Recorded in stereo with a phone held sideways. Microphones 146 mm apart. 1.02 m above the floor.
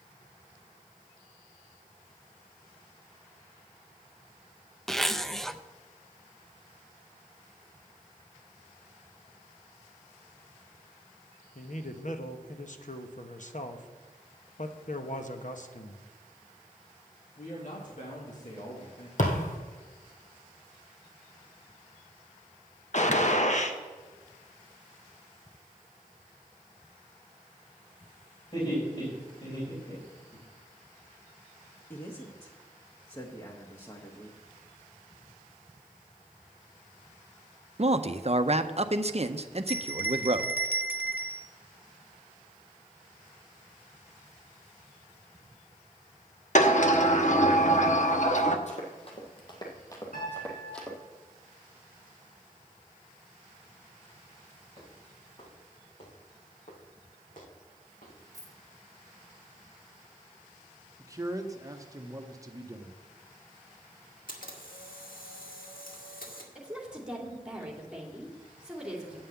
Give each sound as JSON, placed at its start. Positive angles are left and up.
{"t": 4.9, "sound": "a zipper", "side_deg": 0, "distance_m": 0.5}
{"t": 11.6, "sound": "a man speaking", "side_deg": 60, "distance_m": 1.0}
{"t": 17.4, "sound": "a man speaking", "side_deg": 60, "distance_m": 1.9}
{"t": 19.2, "sound": "a thud", "side_deg": 60, "distance_m": 2.0}
{"t": 22.9, "sound": "a gunshot", "side_deg": 55, "distance_m": 1.0}
{"t": 28.5, "sound": "laughter", "side_deg": 35, "distance_m": 4.0}
{"t": 31.9, "sound": "a man speaking", "side_deg": 25, "distance_m": 1.2}
{"t": 37.8, "sound": "a man speaking", "side_deg": -45, "distance_m": 0.6}
{"t": 39.7, "sound": "a bell", "side_deg": -15, "distance_m": 0.6}
{"t": 46.5, "sound": "a sliding door", "side_deg": 55, "distance_m": 1.0}
{"t": 48.7, "sound": "running footsteps", "side_deg": 50, "distance_m": 2.5}
{"t": 50.1, "sound": "a piano", "side_deg": 80, "distance_m": 5.5}
{"t": 54.8, "sound": "footsteps", "side_deg": 40, "distance_m": 5.0}
{"t": 58.3, "sound": "a dropped coin", "side_deg": -20, "distance_m": 1.8}
{"t": 61.0, "sound": "a man speaking", "side_deg": -25, "distance_m": 0.9}
{"t": 64.3, "sound": "a camera shutter", "side_deg": 75, "distance_m": 1.9}
{"t": 66.5, "sound": "a woman speaking", "side_deg": -5, "distance_m": 2.5}